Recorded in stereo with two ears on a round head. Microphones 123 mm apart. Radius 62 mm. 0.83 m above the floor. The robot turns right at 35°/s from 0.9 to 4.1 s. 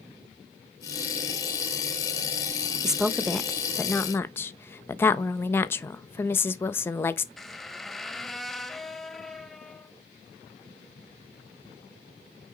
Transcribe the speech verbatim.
He spoke a bit, but not much. But that were only natural, for Missus Wilson likes...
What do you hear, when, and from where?
2.8 s a woman speaking: 5° right (ahead or behind), 0.6 m; by 7.3 s 15° left (ahead or behind), 0.6 m
7.4 s a squeak: centre (ahead or behind), 0.7 m